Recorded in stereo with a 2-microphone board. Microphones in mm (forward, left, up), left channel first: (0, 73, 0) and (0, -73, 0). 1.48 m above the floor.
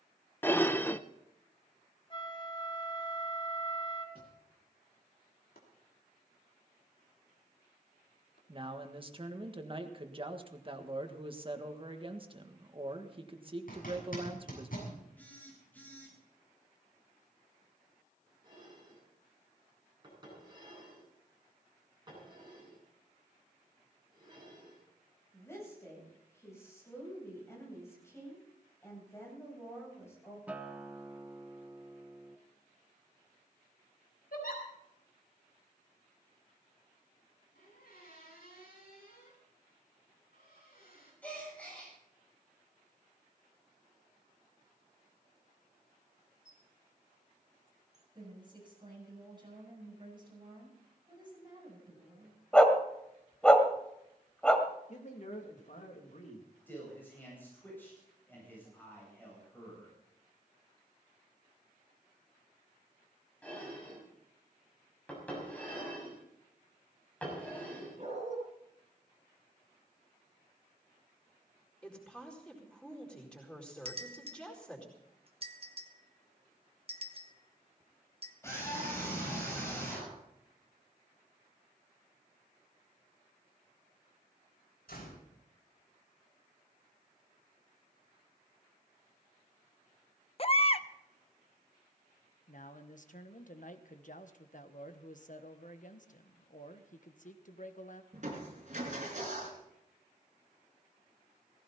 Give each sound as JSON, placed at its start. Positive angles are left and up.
{"t": 0.4, "sound": "dishes clattering", "side_deg": 15, "distance_m": 0.6}
{"t": 2.1, "sound": "a flute", "side_deg": 35, "distance_m": 2.0}
{"t": 4.2, "sound": "a thud", "side_deg": -35, "distance_m": 9.0}
{"t": 5.5, "sound": "chopping", "side_deg": 85, "distance_m": 3.0}
{"t": 8.5, "sound": "a man speaking", "side_deg": -35, "distance_m": 1.6}
{"t": 13.7, "sound": "a zipper", "side_deg": 65, "distance_m": 7.0}
{"t": 15.2, "sound": "a phone buzzing", "side_deg": 10, "distance_m": 4.0}
{"t": 18.4, "sound": "dishes clattering", "side_deg": -30, "distance_m": 10.0}
{"t": 25.3, "sound": "a woman speaking", "side_deg": 15, "distance_m": 9.0}
{"t": 30.5, "sound": "a guitar", "side_deg": -10, "distance_m": 1.0}
{"t": 34.3, "sound": "a giggle", "side_deg": 75, "distance_m": 5.5}
{"t": 37.5, "sound": "a squeak", "side_deg": 75, "distance_m": 9.5}
{"t": 41.2, "sound": "a gasp", "side_deg": 10, "distance_m": 8.5}
{"t": 46.5, "sound": "a squeak", "side_deg": 20, "distance_m": 2.5}
{"t": 48.1, "sound": "a woman speaking", "side_deg": -30, "distance_m": 8.5}
{"t": 52.5, "sound": "a dog barking", "side_deg": 5, "distance_m": 1.9}
{"t": 54.9, "sound": "a man speaking", "side_deg": 50, "distance_m": 2.5}
{"t": 56.7, "sound": "a man speaking", "side_deg": 10, "distance_m": 9.5}
{"t": 63.4, "sound": "dishes clattering", "side_deg": 10, "distance_m": 6.5}
{"t": 68.0, "sound": "a dog barking", "side_deg": -50, "distance_m": 9.5}
{"t": 71.8, "sound": "a woman speaking", "side_deg": 5, "distance_m": 4.0}
{"t": 73.8, "sound": "a bell", "side_deg": -40, "distance_m": 1.2}
{"t": 78.4, "sound": "a scream", "side_deg": 15, "distance_m": 8.0}
{"t": 84.9, "sound": "a door slam", "side_deg": 80, "distance_m": 6.5}
{"t": 90.4, "sound": "a baby crying", "side_deg": 40, "distance_m": 0.6}
{"t": 92.5, "sound": "a man speaking", "side_deg": 60, "distance_m": 1.3}
{"t": 98.1, "sound": "crushing", "side_deg": -50, "distance_m": 5.5}